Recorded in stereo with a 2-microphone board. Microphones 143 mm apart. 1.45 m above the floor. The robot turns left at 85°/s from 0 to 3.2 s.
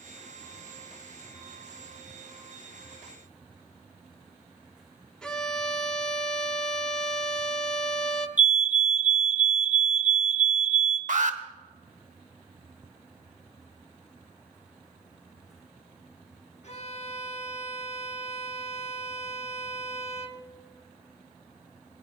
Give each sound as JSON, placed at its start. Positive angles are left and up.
{"t": 5.2, "sound": "a violin", "side_deg": 5, "distance_m": 0.7}
{"t": 8.4, "sound": "a fire alarm", "side_deg": -10, "distance_m": 0.6}
{"t": 11.1, "sound": "an alarm", "side_deg": -60, "distance_m": 0.9}
{"t": 16.6, "sound": "a violin", "side_deg": 45, "distance_m": 1.3}